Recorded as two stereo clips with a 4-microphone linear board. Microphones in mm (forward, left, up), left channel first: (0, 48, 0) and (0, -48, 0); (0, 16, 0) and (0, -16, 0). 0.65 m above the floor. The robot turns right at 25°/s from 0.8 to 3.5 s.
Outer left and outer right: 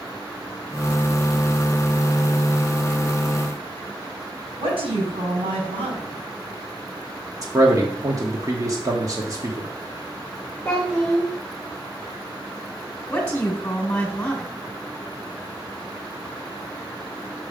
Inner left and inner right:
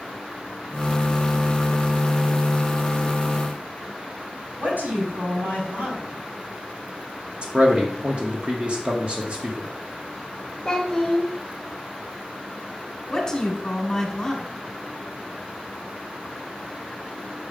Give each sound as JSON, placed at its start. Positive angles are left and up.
{"t": 4.6, "sound": "a woman speaking", "side_deg": -80, "distance_m": 5.0}
{"t": 7.4, "sound": "a man speaking", "side_deg": -35, "distance_m": 1.2}
{"t": 10.7, "sound": "a child speaking", "side_deg": 0, "distance_m": 2.0}
{"t": 13.1, "sound": "a woman speaking", "side_deg": 15, "distance_m": 2.0}